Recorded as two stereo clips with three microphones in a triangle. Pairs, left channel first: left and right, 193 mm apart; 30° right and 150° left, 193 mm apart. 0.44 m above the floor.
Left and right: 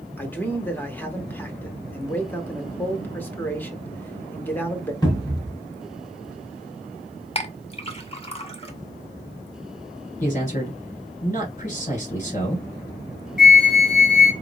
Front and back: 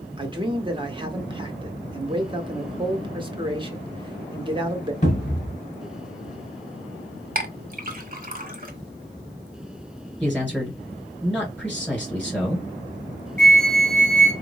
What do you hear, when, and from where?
0.2 s a man speaking: 155° left, 0.9 m
5.0 s a cupboard door: 20° left, 2 m
7.3 s a clink: 135° left, 0.8 m
10.2 s a man speaking: 50° left, 2.5 m
13.4 s a flute: 45° left, 2.5 m